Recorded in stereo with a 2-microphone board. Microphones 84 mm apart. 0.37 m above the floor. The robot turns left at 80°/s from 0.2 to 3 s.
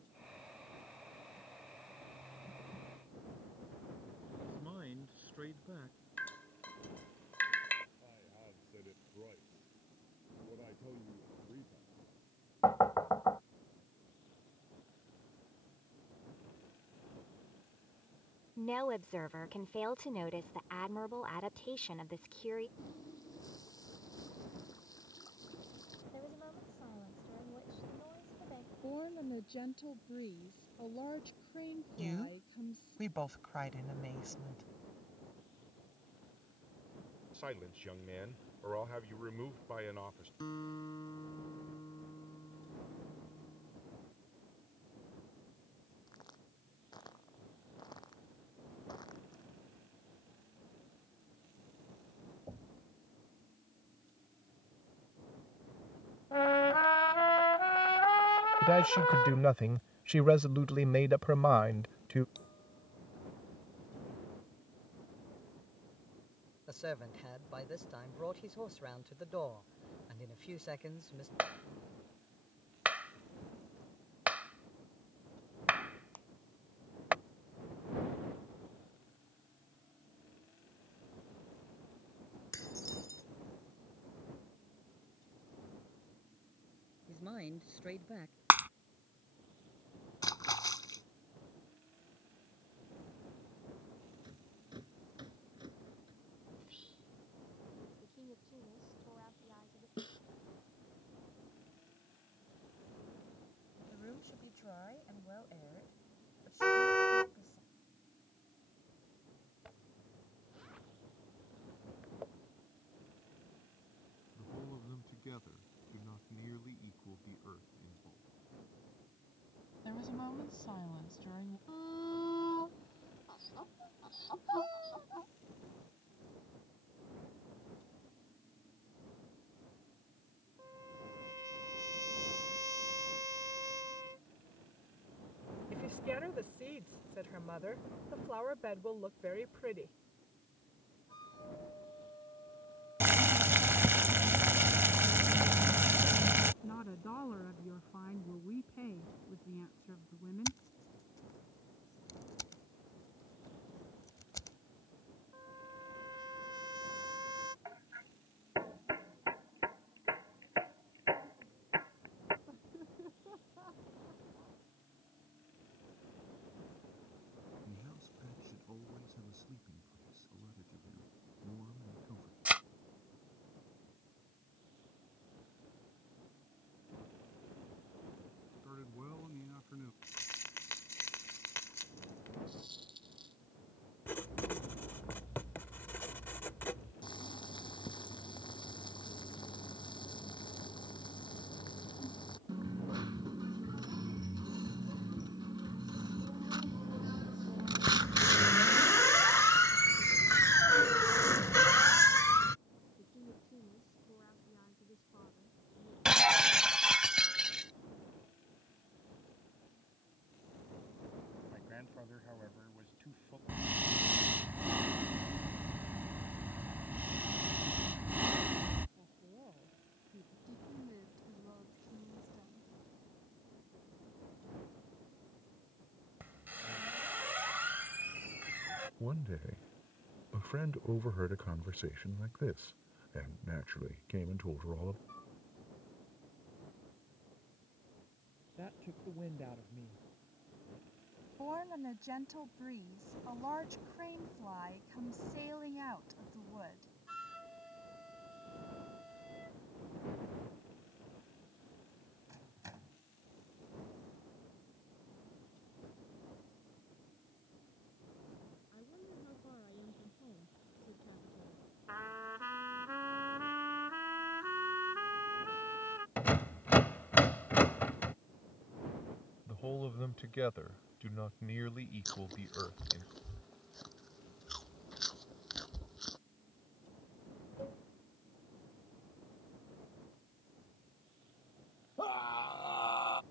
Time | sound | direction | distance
4.4 | a man speaking | 20° right (ahead or behind) | ?
6.2 | dripping | 20° left (ahead or behind) | ?
8.0 | a man speaking | 40° right (ahead or behind) | ?
12.6 | knocking | 45° left (ahead or behind) | ?
18.6 | a woman speaking | 15° left (ahead or behind) | ?
22.8 | a running tap | 45° left (ahead or behind) | ?
26.1 | a woman speaking | 55° left (ahead or behind) | ?
28.8 | a woman speaking | 70° left (ahead or behind) | ?
32.0 | a woman speaking | centre (ahead or behind) | ?
37.3 | a man speaking | 15° right (ahead or behind) | ?
40.4 | a guitar | 65° left (ahead or behind) | ?
46.1 | a crack | 55° left (ahead or behind) | ?
52.5 | knocking | 45° right (ahead or behind) | ?
56.3 | a trumpet | 75° left (ahead or behind) | ?
58.6 | a man speaking | 15° right (ahead or behind) | ?
62.4 | a bell | 65° left (ahead or behind) | ?
66.7 | a man speaking | 10° right (ahead or behind) | ?
71.4 | a clap | 20° right (ahead or behind) | ?
76.2 | a clap | 20° left (ahead or behind) | ?
82.5 | dishes clattering | 40° left (ahead or behind) | ?
87.1 | a man speaking | 10° right (ahead or behind) | ?
88.5 | breaking glass | 25° right (ahead or behind) | ?
90.2 | a splash | 50° left (ahead or behind) | ?
94.1 | a rattle | 65° right (ahead or behind) | ?
96.6 | whispering | 15° right (ahead or behind) | ?
98.0 | a woman speaking | 10° right (ahead or behind) | ?
100.0 | a snare drum | 85° left | ?
103.9 | a woman speaking | 40° left (ahead or behind) | ?
106.6 | a car horn | 10° left (ahead or behind) | ?
109.7 | a zipper | 10° right (ahead or behind) | ?
114.3 | a man speaking | 50° left (ahead or behind) | ?
119.8 | a woman speaking | 65° left (ahead or behind) | ?
121.7 | a shout | 60° left (ahead or behind) | ?
124.6 | a cat meowing | 70° right (ahead or behind) | ?
130.6 | a trumpet | 40° right (ahead or behind) | ?
135.7 | a woman speaking | 20° right (ahead or behind) | ?
141.1 | a flute | 55° left (ahead or behind) | ?
143.0 | boiling | 30° right (ahead or behind) | ?
146.6 | a woman speaking | 25° left (ahead or behind) | ?
150.4 | scissors | 45° left (ahead or behind) | ?
155.3 | a trumpet | 55° right (ahead or behind) | ?
157.7 | hammering | 50° right (ahead or behind) | ?
162.5 | laughter | 40° right (ahead or behind) | ?
167.7 | a man speaking | 40° right (ahead or behind) | ?
172.4 | a thud | 15° right (ahead or behind) | ?
178.6 | a man speaking | 25° right (ahead or behind) | ?
180.0 | keys jangling | 30° left (ahead or behind) | ?
182.5 | a dropped coin | 80° right | ?
184.1 | writing | 25° left (ahead or behind) | ?
187.0 | boiling | 75° left (ahead or behind) | ?
192.5 | a dropped coin | 65° right (ahead or behind) | ?
197.9 | a squeak | 35° left (ahead or behind) | ?
203.0 | a woman speaking | 50° left (ahead or behind) | ?
206.1 | breaking glass | 10° right (ahead or behind) | ?
211.5 | a man speaking | 15° right (ahead or behind) | ?
213.5 | breathing | 20° right (ahead or behind) | ?
219.0 | a woman speaking | 70° right (ahead or behind) | ?
220.5 | a woman speaking | 50° right (ahead or behind) | ?
226.2 | a squeak | 25° right (ahead or behind) | ?
229.0 | a man speaking | 25° right (ahead or behind) | ?
235.1 | a flute | 30° left (ahead or behind) | ?
238.6 | a man speaking | 25° right (ahead or behind) | ?
241.4 | a woman speaking | 40° right (ahead or behind) | ?
247.1 | a flute | 10° right (ahead or behind) | ?
252.3 | a microwave | 40° right (ahead or behind) | ?
258.7 | a woman speaking | 75° left (ahead or behind) | ?
261.9 | a trumpet | 30° right (ahead or behind) | ?
266.2 | a rattle | 20° left (ahead or behind) | ?
269.5 | a man speaking | 20° left (ahead or behind) | ?
272.1 | chewing | 5° left (ahead or behind) | ?
277.6 | a cowbell | 25° left (ahead or behind) | ?
282.0 | a scream | 60° left (ahead or behind) | ?